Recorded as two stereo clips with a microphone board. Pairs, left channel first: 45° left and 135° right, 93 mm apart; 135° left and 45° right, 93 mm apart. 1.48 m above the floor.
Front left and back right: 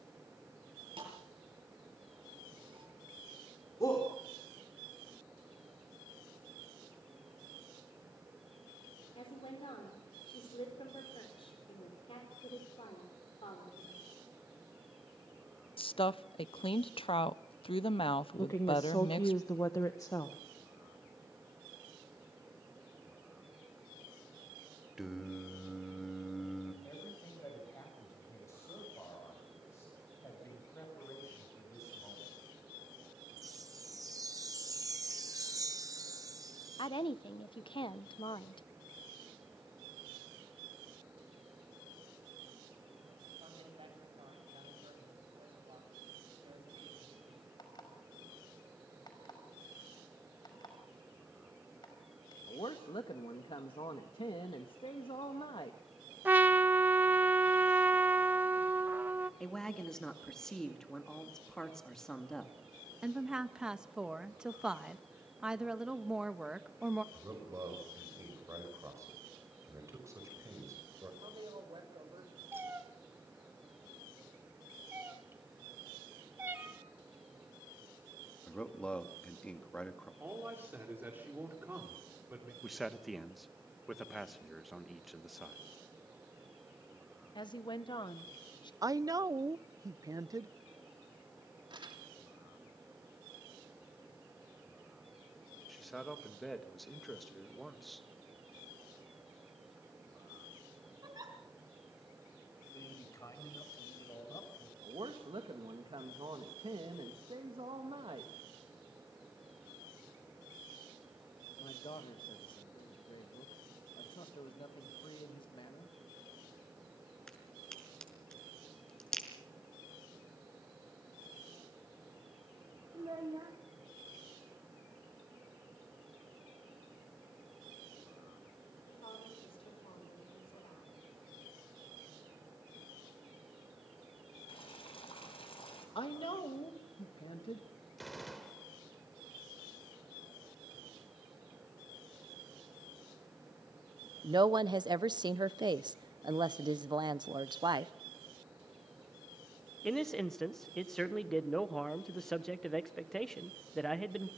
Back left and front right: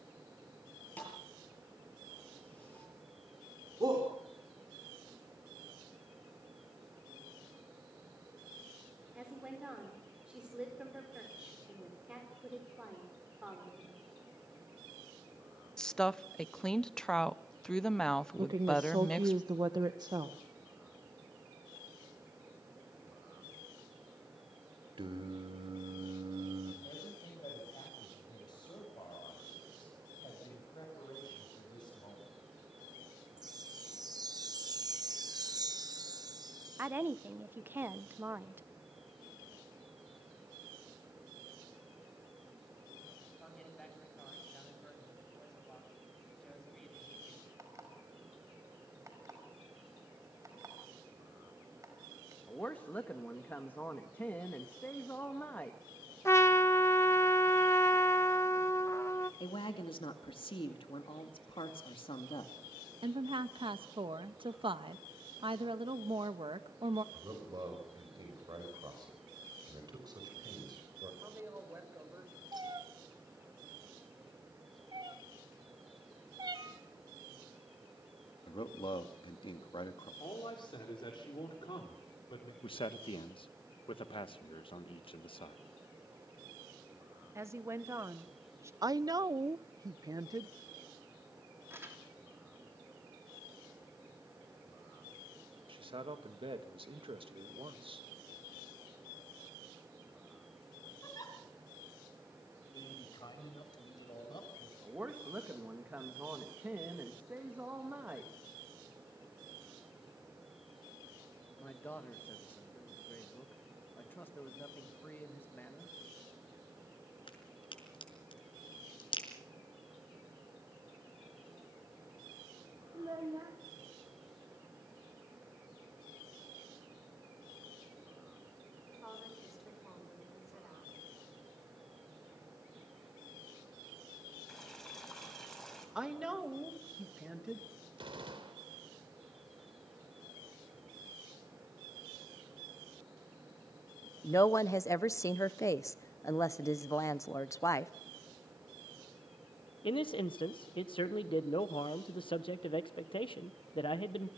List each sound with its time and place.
1.0 s a thud: 155° right, 8 m
3.8 s a shout: 5° right, 5.5 m
9.2 s a woman speaking: 35° left, 4.5 m
15.8 s a woman speaking: 55° left, 0.7 m
18.4 s a woman speaking: 5° right, 1.3 m
25.0 s singing: 50° right, 2 m
26.8 s a man speaking: 100° left, 7.5 m
33.4 s a chime: 85° right, 0.5 m
36.8 s a woman speaking: 20° left, 0.8 m
43.4 s a man speaking: 140° right, 9 m
47.6 s an alarm clock: 5° left, 5.5 m
52.5 s a woman speaking: 65° left, 1.6 m
56.2 s a trumpet: 170° left, 0.7 m
59.4 s a man speaking: 130° left, 2 m
63.0 s a woman speaking: 55° right, 1.5 m
67.1 s a man speaking: 80° right, 5.5 m
71.2 s a woman speaking: 105° right, 6 m
72.5 s a cat meowing: 70° right, 2.5 m
78.5 s a man speaking: 125° left, 2 m
80.2 s a man speaking: 160° left, 3.5 m
82.6 s a man speaking: 135° left, 1.4 m
87.3 s a woman speaking: 15° left, 1.3 m
88.8 s a woman speaking: 85° right, 0.5 m
91.7 s crumpling: 105° right, 3.5 m
95.7 s a man speaking: 45° right, 2 m
101.0 s a giggle: 175° right, 5.5 m
102.7 s a man speaking: 100° left, 7 m
104.8 s a woman speaking: 115° right, 2 m
111.6 s a man speaking: 70° left, 2 m
117.3 s a crack: 125° left, 5.5 m
122.9 s a child speaking: 95° right, 2.5 m
128.9 s a woman speaking: 45° left, 6 m
134.5 s boiling: 50° left, 6 m
135.9 s a woman speaking: 35° left, 2.5 m
138.0 s a gunshot: 45° right, 3 m
144.2 s a woman speaking: 170° right, 0.8 m
149.8 s a man speaking: 130° left, 1.3 m